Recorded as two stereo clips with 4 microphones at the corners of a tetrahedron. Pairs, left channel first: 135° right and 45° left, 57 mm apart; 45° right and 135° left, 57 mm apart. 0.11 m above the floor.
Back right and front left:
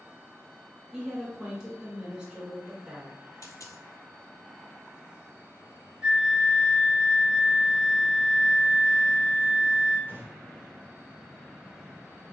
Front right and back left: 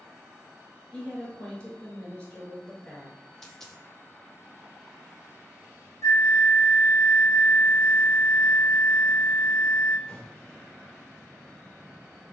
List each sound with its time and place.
0.9 s a woman speaking: 10° right, 1.5 m
3.4 s a dropped coin: 125° right, 0.7 m
6.0 s a flute: 30° right, 0.7 m
10.1 s a gunshot: 20° left, 1.4 m